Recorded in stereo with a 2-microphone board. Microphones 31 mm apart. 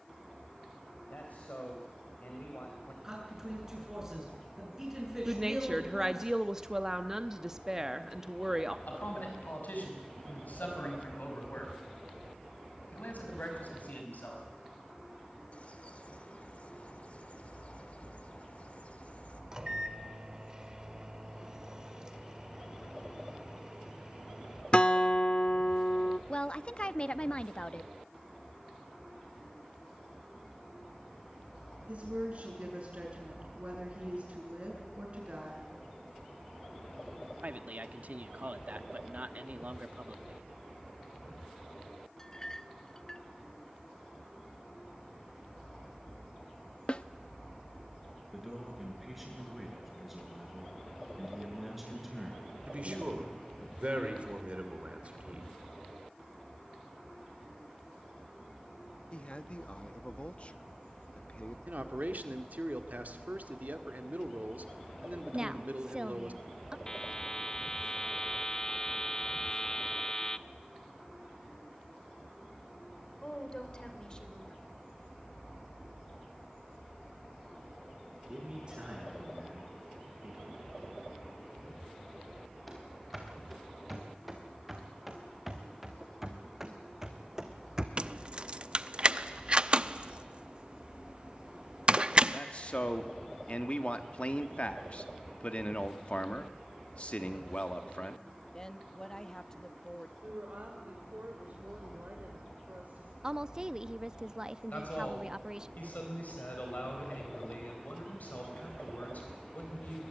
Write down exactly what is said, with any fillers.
Good-natured, her ideal was to allow none to despair and to worry all. A competent politician would be suffering from overwork. He glanced at the breakfast and seated himself. Well, I think I've made up my mind about it. His word shall give us judgment, whether he is to live or to die. Privately, I continue to call it that, but not any longer publicly. The dog impatiently waited for his arrival, and he at last returned. To be sure, a very formidable, answered he. He had the eye of a vulture. The pale in operation, the material passed first through the upper and middle rolls, and then between now, the middle Sylvie. and lowest. Oh, don't tempt me, Shimura. Give me time, young man. Take it easy. So, and we want plain facts, put in an old farmer, sitting well up front. Then what I have to look forward to. We were off before it was more than light enough for us to... Almost daily he risked his life in That's these cavalry all. operations. He suddenly said aloud angrily and wondered himself afterwards when he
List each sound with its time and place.
1.1 s a man speaking: 65° left (ahead or behind), 3 m
3.0 s a man speaking: 15° right (ahead or behind), 8 m
5.2 s a woman speaking: 20° right (ahead or behind), 0.7 m
8.9 s a man speaking: 65° left (ahead or behind), 5.5 m
15.5 s a bird: 50° left (ahead or behind), 1.3 m
19.5 s a microwave: 20° right (ahead or behind), 1.5 m
24.7 s a guitar: 35° left (ahead or behind), 0.6 m
26.3 s a woman speaking: 35° left (ahead or behind), 0.6 m
31.9 s a woman speaking: 45° right (ahead or behind), 7.5 m
37.4 s a man speaking: 60° right (ahead or behind), 1.0 m
42.2 s a clink: 20° left (ahead or behind), 0.6 m
46.9 s a snare drum: 35° left (ahead or behind), 0.6 m
48.3 s a man speaking: 5° right (ahead or behind), 8 m
52.7 s a man speaking: 45° right (ahead or behind), 3 m
59.1 s a man speaking: 40° left (ahead or behind), 0.7 m
61.7 s a man speaking: 65° right (ahead or behind), 1.8 m
65.3 s a woman speaking: 30° right (ahead or behind), 0.8 m
66.9 s a buzzer: 20° left (ahead or behind), 0.5 m
73.2 s a woman speaking: 30° left (ahead or behind), 3 m
78.3 s a man speaking: 30° right (ahead or behind), 8.5 m
82.7 s running footsteps: centre (ahead or behind), 4.5 m; by 87.9 s 20° right (ahead or behind), 1.6 m
88.0 s keys jangling: 35° right (ahead or behind), 0.6 m
92.3 s a man speaking: 45° left (ahead or behind), 1.5 m
98.5 s a woman speaking: 20° left (ahead or behind), 0.6 m
100.2 s a woman speaking: 65° right (ahead or behind), 2.5 m
103.2 s a woman speaking: 25° right (ahead or behind), 0.5 m
104.7 s a man speaking: 60° left (ahead or behind), 4.5 m